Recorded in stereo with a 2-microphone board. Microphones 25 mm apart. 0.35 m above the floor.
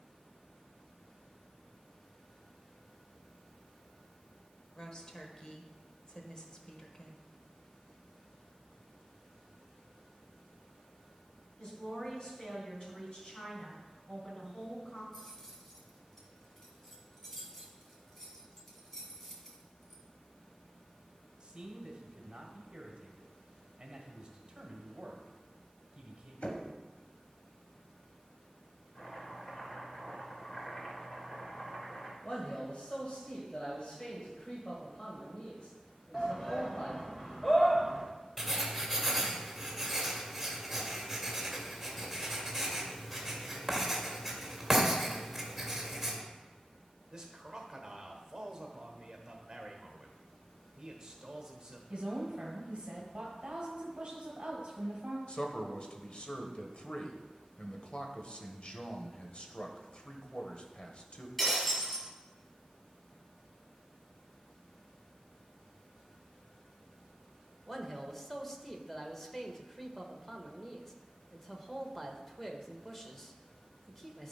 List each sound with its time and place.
4.8 s a woman speaking: 35° left (ahead or behind), 1.3 m
11.6 s a woman speaking: 35° left (ahead or behind), 3 m
15.1 s keys jangling: 15° left (ahead or behind), 1.9 m
21.4 s a man speaking: 40° right (ahead or behind), 1.7 m
26.4 s knocking: 60° left (ahead or behind), 1.4 m
28.9 s chopping: 40° left (ahead or behind), 3 m
32.2 s a man speaking: 40° left (ahead or behind), 1.8 m
36.1 s a shout: 20° left (ahead or behind), 1.2 m
38.4 s writing: 5° right (ahead or behind), 1.7 m
47.1 s a man speaking: 25° right (ahead or behind), 1.4 m
51.9 s a woman speaking: 45° right (ahead or behind), 1.5 m
55.3 s a man speaking: 45° left (ahead or behind), 1.2 m
61.4 s breaking glass: 15° left (ahead or behind), 4 m
67.7 s a man speaking: 15° left (ahead or behind), 1.0 m